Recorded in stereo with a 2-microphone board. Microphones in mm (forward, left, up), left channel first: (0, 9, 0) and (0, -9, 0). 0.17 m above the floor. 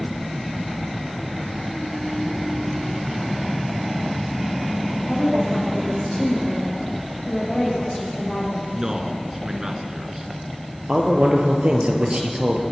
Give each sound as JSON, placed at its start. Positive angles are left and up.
{"t": 5.1, "sound": "a woman speaking", "side_deg": 35, "distance_m": 7.5}
{"t": 8.7, "sound": "a man speaking", "side_deg": -30, "distance_m": 2.5}
{"t": 10.9, "sound": "a man speaking", "side_deg": -70, "distance_m": 4.0}